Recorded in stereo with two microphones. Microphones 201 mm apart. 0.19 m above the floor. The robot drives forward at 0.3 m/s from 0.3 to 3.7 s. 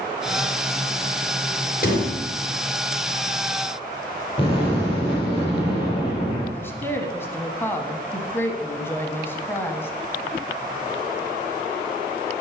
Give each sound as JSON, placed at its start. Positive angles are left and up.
{"t": 1.8, "sound": "a door slam", "side_deg": 55, "distance_m": 2.5}
{"t": 4.4, "sound": "an explosion", "side_deg": 30, "distance_m": 5.0}
{"t": 6.5, "sound": "a woman speaking", "side_deg": 10, "distance_m": 1.1}